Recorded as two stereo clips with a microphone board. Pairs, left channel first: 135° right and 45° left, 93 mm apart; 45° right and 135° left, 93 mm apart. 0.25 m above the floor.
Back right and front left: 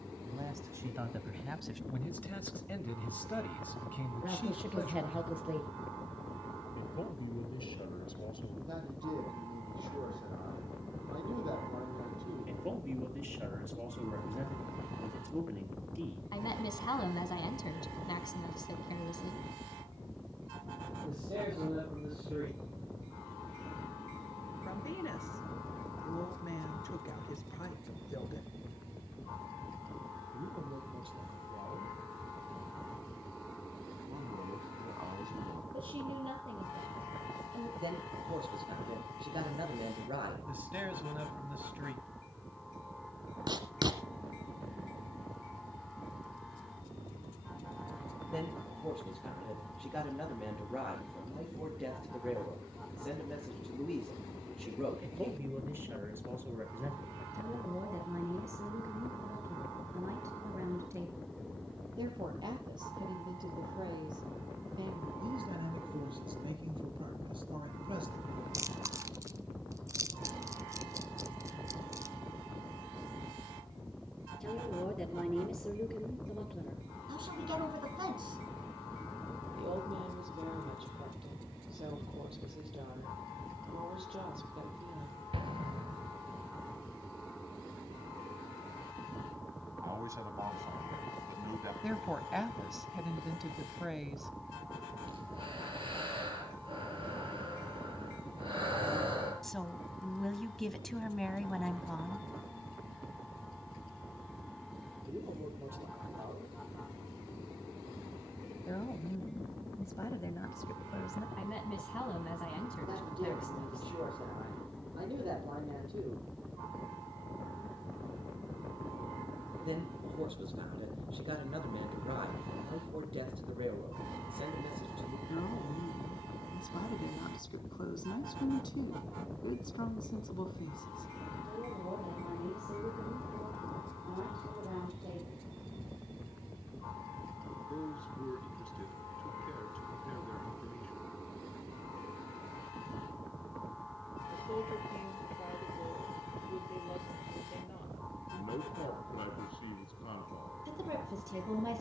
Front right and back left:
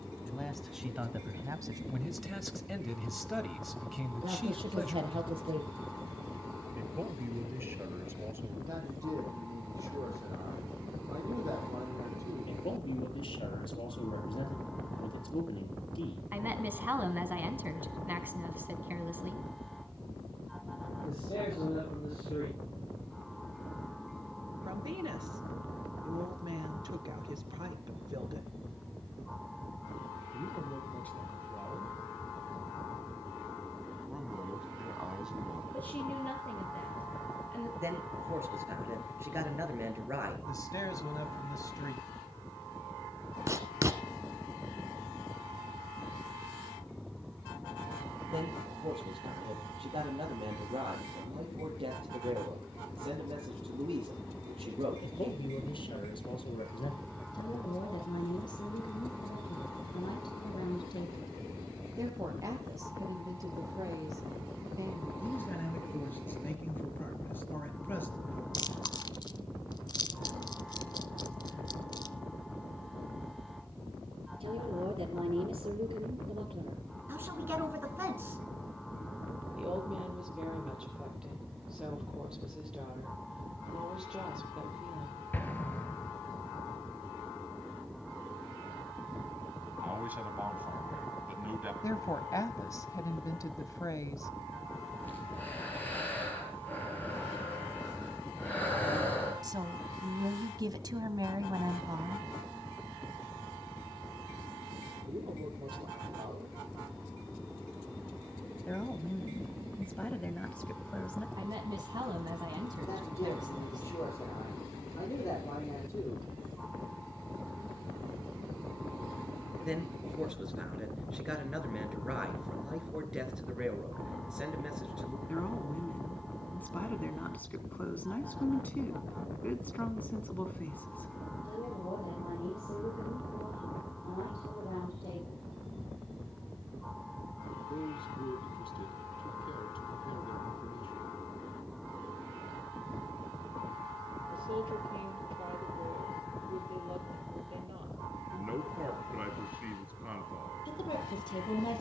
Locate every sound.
0.2 s a man speaking: 25° left, 1.4 m; by 1.8 s 140° left, 1.4 m
1.9 s a man speaking: 135° right, 1.5 m
4.2 s a woman speaking: 120° left, 5.5 m
6.8 s a man speaking: 165° right, 4 m
8.7 s a man speaking: 85° left, 7.5 m
12.5 s a man speaking: 20° right, 5.5 m
16.3 s a woman speaking: 160° right, 2 m
21.0 s a man speaking: 5° left, 8 m
24.6 s a woman speaking: 170° left, 3.5 m
30.3 s a man speaking: 25° left, 3.5 m
34.1 s a man speaking: 55° left, 1.7 m
35.7 s a woman speaking: 25° left, 7 m
37.8 s a man speaking: 75° left, 4 m
40.5 s a man speaking: 20° right, 1.8 m
43.5 s writing: 80° left, 1.3 m
48.3 s a man speaking: 120° left, 5 m
55.0 s a man speaking: 20° right, 4 m
57.3 s a woman speaking: 10° right, 4.5 m
62.0 s a woman speaking: 80° left, 5.5 m
65.2 s a man speaking: 20° left, 5 m
68.5 s chewing: 10° right, 0.7 m
74.4 s a woman speaking: 135° left, 5.5 m
77.1 s a woman speaking: 70° left, 3.5 m
79.6 s a woman speaking: 55° left, 9 m
85.3 s an explosion: 25° left, 1.7 m
89.8 s a man speaking: 75° left, 1.8 m
91.8 s a woman speaking: 40° right, 1.1 m
95.0 s breathing: 25° left, 6 m
99.4 s a woman speaking: 140° left, 1.5 m
105.1 s a man speaking: 110° left, 8 m
108.7 s a woman speaking: 110° right, 1.2 m
111.4 s a woman speaking: 150° left, 2 m
112.9 s a man speaking: 15° left, 8 m
119.6 s a man speaking: 55° left, 4 m
125.3 s a woman speaking: 115° right, 2 m
131.4 s a woman speaking: 5° left, 9.5 m
137.7 s a man speaking: 55° right, 2.5 m
144.3 s a woman speaking: 150° left, 4.5 m
148.3 s a man speaking: 155° right, 3.5 m
150.7 s a woman speaking: 10° right, 5.5 m